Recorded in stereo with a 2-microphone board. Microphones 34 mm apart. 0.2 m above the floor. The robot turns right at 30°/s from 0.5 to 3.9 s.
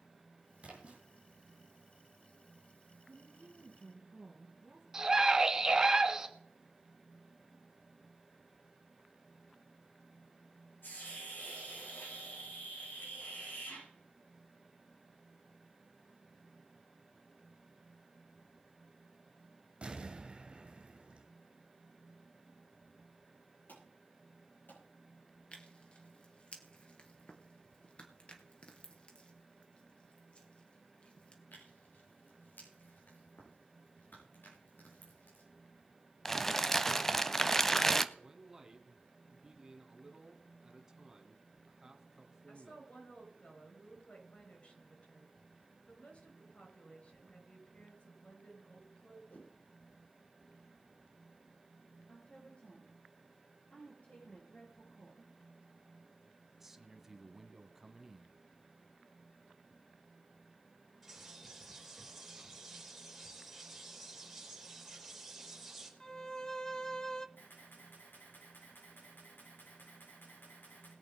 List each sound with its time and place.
0.6 s a splash: 45° right (ahead or behind), 4.5 m; by 1.0 s 30° right (ahead or behind), 4.5 m
3.1 s a woman speaking: 50° right (ahead or behind), 2.5 m; by 4.8 s 25° right (ahead or behind), 2.5 m
4.9 s a scream: 15° right (ahead or behind), 2 m
10.8 s a hiss: 70° left (ahead or behind), 7 m
19.8 s an explosion: 35° right (ahead or behind), 3.5 m
23.7 s an alarm: 75° left (ahead or behind), 8 m
25.5 s tearing paper: 35° left (ahead or behind), 2.5 m
31.5 s tearing paper: 70° left (ahead or behind), 6.5 m
36.2 s crumpling: 10° left (ahead or behind), 0.7 m
38.1 s a man speaking: 15° right (ahead or behind), 2 m
42.5 s a woman speaking: 35° left (ahead or behind), 4 m
49.3 s a whoosh: 65° left (ahead or behind), 4.5 m
52.1 s a woman speaking: 45° left (ahead or behind), 5.5 m
56.6 s a man speaking: 10° right (ahead or behind), 1.3 m
61.0 s a bird: centre (ahead or behind), 5 m
66.0 s a violin: 15° left (ahead or behind), 0.6 m
67.4 s a camera shutter: 80° left, 8 m